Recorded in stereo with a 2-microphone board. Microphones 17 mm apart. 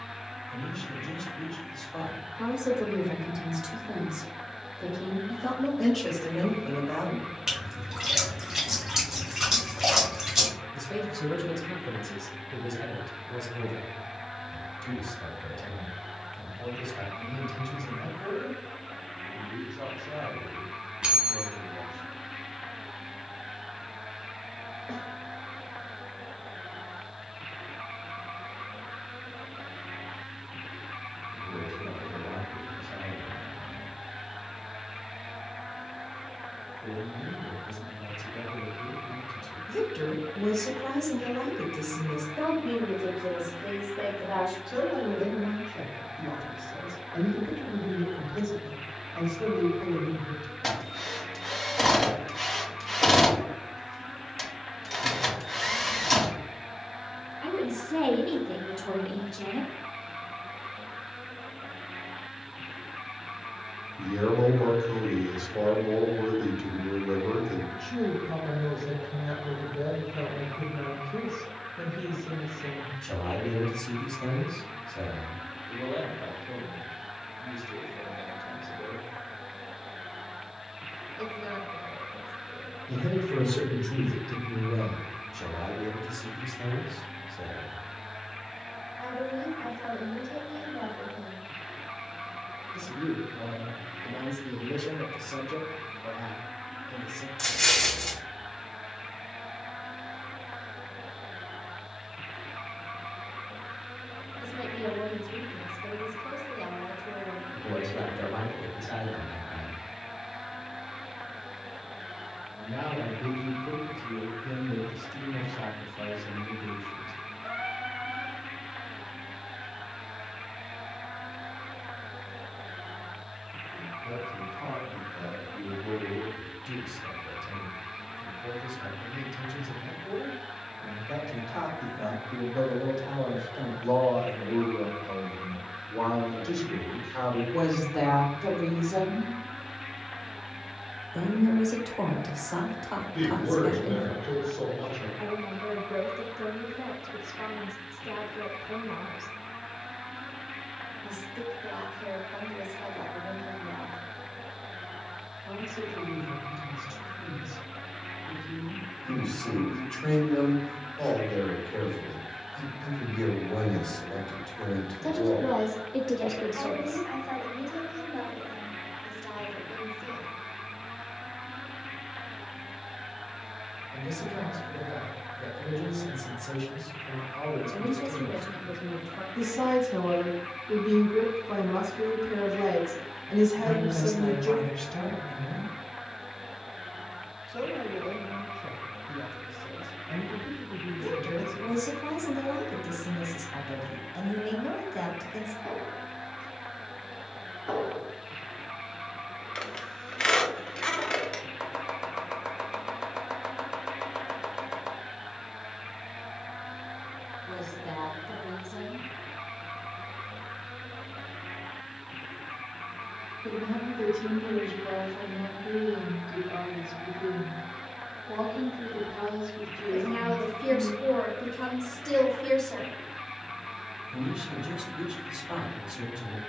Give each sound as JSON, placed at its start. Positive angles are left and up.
{"t": 0.5, "sound": "a man speaking", "side_deg": 40, "distance_m": 1.4}
{"t": 2.4, "sound": "a woman speaking", "side_deg": -35, "distance_m": 1.1}
{"t": 5.3, "sound": "a woman speaking", "side_deg": 0, "distance_m": 1.1}
{"t": 7.5, "sound": "a splash", "side_deg": -30, "distance_m": 1.4}
{"t": 10.7, "sound": "a man speaking", "side_deg": 10, "distance_m": 0.9}
{"t": 14.5, "sound": "a man speaking", "side_deg": 50, "distance_m": 1.8}
{"t": 19.1, "sound": "a man speaking", "side_deg": -50, "distance_m": 2.0}
{"t": 21.0, "sound": "a bell", "side_deg": -65, "distance_m": 0.9}
{"t": 24.9, "sound": "a snare drum", "side_deg": 65, "distance_m": 1.5}
{"t": 31.3, "sound": "a man speaking", "side_deg": -20, "distance_m": 1.9}
{"t": 36.7, "sound": "a man speaking", "side_deg": 35, "distance_m": 1.7}
{"t": 39.7, "sound": "a woman speaking", "side_deg": 20, "distance_m": 1.0}
{"t": 42.4, "sound": "a woman speaking", "side_deg": -55, "distance_m": 1.9}
{"t": 44.7, "sound": "a man speaking", "side_deg": -30, "distance_m": 1.9}
{"t": 50.6, "sound": "a drill", "side_deg": 15, "distance_m": 1.2}
{"t": 57.4, "sound": "a woman speaking", "side_deg": 25, "distance_m": 0.8}
{"t": 64.0, "sound": "a man speaking", "side_deg": -30, "distance_m": 0.9}
{"t": 67.7, "sound": "a woman speaking", "side_deg": 20, "distance_m": 1.3}
{"t": 73.0, "sound": "a man speaking", "side_deg": 55, "distance_m": 1.7}
{"t": 75.7, "sound": "a man speaking", "side_deg": 30, "distance_m": 1.0}
{"t": 81.2, "sound": "a woman speaking", "side_deg": -5, "distance_m": 1.3}
{"t": 82.9, "sound": "a man speaking", "side_deg": 25, "distance_m": 1.0}
{"t": 85.3, "sound": "a man speaking", "side_deg": 15, "distance_m": 1.1}
{"t": 89.0, "sound": "a woman speaking", "side_deg": 40, "distance_m": 1.7}
{"t": 92.7, "sound": "a man speaking", "side_deg": 25, "distance_m": 0.9}
{"t": 97.4, "sound": "an explosion", "side_deg": 20, "distance_m": 1.4}
{"t": 104.4, "sound": "a woman speaking", "side_deg": -10, "distance_m": 1.3}
{"t": 107.5, "sound": "a man speaking", "side_deg": 20, "distance_m": 1.5}
{"t": 112.5, "sound": "a man speaking", "side_deg": -5, "distance_m": 1.0}
{"t": 117.4, "sound": "singing", "side_deg": -55, "distance_m": 2.0}
{"t": 123.7, "sound": "a man speaking", "side_deg": -30, "distance_m": 1.9}
{"t": 126.3, "sound": "a man speaking", "side_deg": -35, "distance_m": 1.2}
{"t": 130.8, "sound": "a man speaking", "side_deg": -5, "distance_m": 1.1}
{"t": 133.8, "sound": "a man speaking", "side_deg": 25, "distance_m": 1.2}
{"t": 137.5, "sound": "a woman speaking", "side_deg": 20, "distance_m": 1.0}
{"t": 141.1, "sound": "a woman speaking", "side_deg": 5, "distance_m": 0.8}
{"t": 143.1, "sound": "a man speaking", "side_deg": 40, "distance_m": 1.7}
{"t": 145.2, "sound": "a woman speaking", "side_deg": -10, "distance_m": 0.9}
{"t": 151.0, "sound": "a woman speaking", "side_deg": -45, "distance_m": 1.3}
{"t": 155.4, "sound": "a woman speaking", "side_deg": -35, "distance_m": 2.0}
{"t": 159.0, "sound": "a man speaking", "side_deg": 40, "distance_m": 1.6}
{"t": 165.0, "sound": "a woman speaking", "side_deg": 10, "distance_m": 0.8}
{"t": 166.5, "sound": "a woman speaking", "side_deg": -5, "distance_m": 1.5}
{"t": 169.0, "sound": "a woman speaking", "side_deg": 25, "distance_m": 1.2}
{"t": 173.9, "sound": "a man speaking", "side_deg": 30, "distance_m": 1.2}
{"t": 177.7, "sound": "a woman speaking", "side_deg": 0, "distance_m": 0.8}
{"t": 179.3, "sound": "a woman speaking", "side_deg": -15, "distance_m": 0.9}
{"t": 183.5, "sound": "a woman speaking", "side_deg": 45, "distance_m": 2.0}
{"t": 187.5, "sound": "a man speaking", "side_deg": -15, "distance_m": 0.9}
{"t": 191.0, "sound": "a woman speaking", "side_deg": 0, "distance_m": 0.9}
{"t": 195.6, "sound": "a clink", "side_deg": -60, "distance_m": 2.0}
{"t": 199.6, "sound": "a squeak", "side_deg": 55, "distance_m": 0.7}
{"t": 201.6, "sound": "chopping", "side_deg": -40, "distance_m": 0.5}
{"t": 207.5, "sound": "a woman speaking", "side_deg": 25, "distance_m": 1.2}
{"t": 213.4, "sound": "a woman speaking", "side_deg": -50, "distance_m": 2.0}
{"t": 219.9, "sound": "a woman speaking", "side_deg": 35, "distance_m": 1.4}
{"t": 224.1, "sound": "a man speaking", "side_deg": -60, "distance_m": 1.9}